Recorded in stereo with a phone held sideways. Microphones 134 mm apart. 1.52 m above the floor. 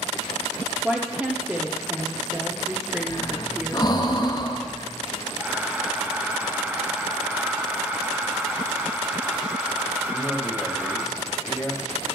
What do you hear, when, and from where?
0.8 s a woman speaking: 10° right (ahead or behind), 0.6 m
3.1 s breathing: 30° left (ahead or behind), 0.8 m
5.4 s breathing: 10° right (ahead or behind), 0.6 m
10.1 s a man speaking: 5° right (ahead or behind), 1.9 m